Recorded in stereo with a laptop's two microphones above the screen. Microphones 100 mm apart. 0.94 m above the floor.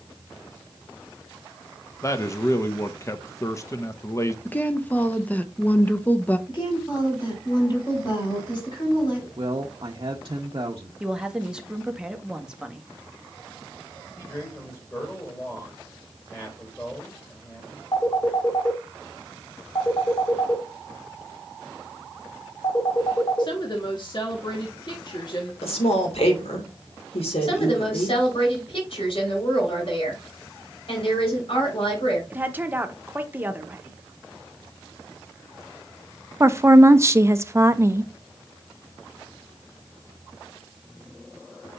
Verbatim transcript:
That is really what kept Thurston at the lace. Again followed that wonderful bow. Again followed that wonderful bow. Does the Colonel like... Well, I have ten thousand. You will have the music room prepared at once, Bunny. Griffin's girdle along. Half of gold and half... Some of the most celebrated pictures in... A small paper, he said. Some of the most celebrated pictures in the world are there. And there is an art library. It had turned out quite the other way. For four months she has fought me.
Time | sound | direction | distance
2.0 | a man speaking | 30° left (ahead or behind) | 0.5 m
4.5 | a woman speaking | 15° left (ahead or behind) | 0.7 m
6.5 | a woman speaking | 50° left (ahead or behind) | 5.5 m
9.4 | a woman speaking | 45° right (ahead or behind) | 0.9 m
11.0 | a woman speaking | 10° right (ahead or behind) | 1.4 m
14.2 | a man speaking | 30° left (ahead or behind) | 5 m
17.9 | a phone ringing | 45° left (ahead or behind) | 1.8 m
23.4 | a woman speaking | 50° left (ahead or behind) | 1.6 m
25.6 | a woman speaking | 85° left | 2.5 m
27.4 | a woman speaking | 70° left (ahead or behind) | 5 m
32.3 | a woman speaking | 20° right (ahead or behind) | 0.9 m
36.4 | a woman speaking | 25° right (ahead or behind) | 0.8 m